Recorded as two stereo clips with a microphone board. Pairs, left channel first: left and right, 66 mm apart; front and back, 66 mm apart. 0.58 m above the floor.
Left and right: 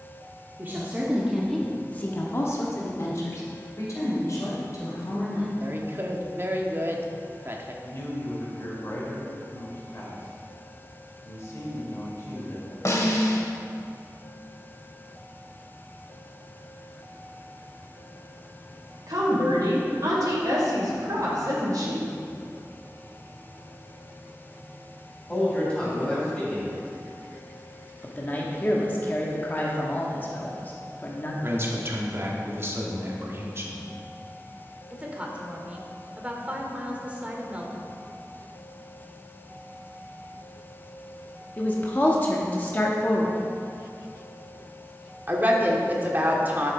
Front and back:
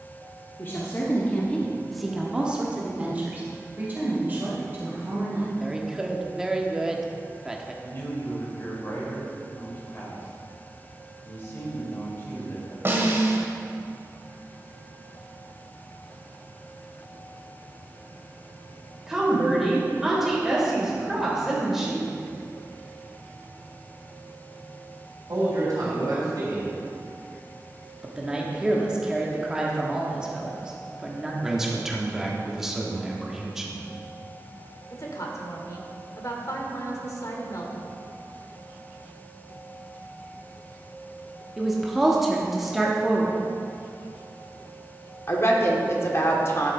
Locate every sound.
0.6 s a woman speaking: 45° right, 1.4 m; by 5.5 s 125° left, 4 m
5.6 s a woman speaking: 100° right, 0.9 m
7.8 s a man speaking: 50° left, 3 m
12.8 s a snare drum: 130° left, 1.4 m
19.1 s a woman speaking: 95° right, 2 m
25.3 s a man speaking: 165° left, 3 m
28.0 s a man speaking: 115° left, 1.1 m
31.4 s a man speaking: 100° right, 1.2 m
34.9 s a woman speaking: 25° right, 1.5 m
41.6 s a woman speaking: 95° left, 0.9 m
45.3 s a woman speaking: 35° right, 1.4 m